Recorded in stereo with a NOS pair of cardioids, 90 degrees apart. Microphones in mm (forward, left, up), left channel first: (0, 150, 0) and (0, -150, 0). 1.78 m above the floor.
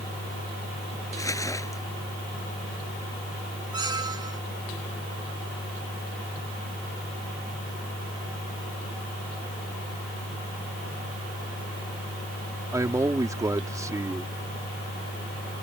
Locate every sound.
1.1 s crumpling: 10° left
3.7 s a squeak: 15° right
12.7 s a man speaking: 10° right